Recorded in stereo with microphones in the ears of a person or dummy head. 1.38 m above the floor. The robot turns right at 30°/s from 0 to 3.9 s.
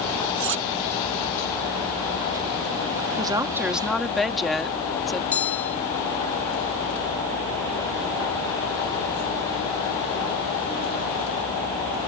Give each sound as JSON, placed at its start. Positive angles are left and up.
{"t": 0.4, "sound": "cutlery clinking", "side_deg": -60}
{"t": 3.2, "sound": "a woman speaking", "side_deg": -25}
{"t": 5.3, "sound": "a bell", "side_deg": 10}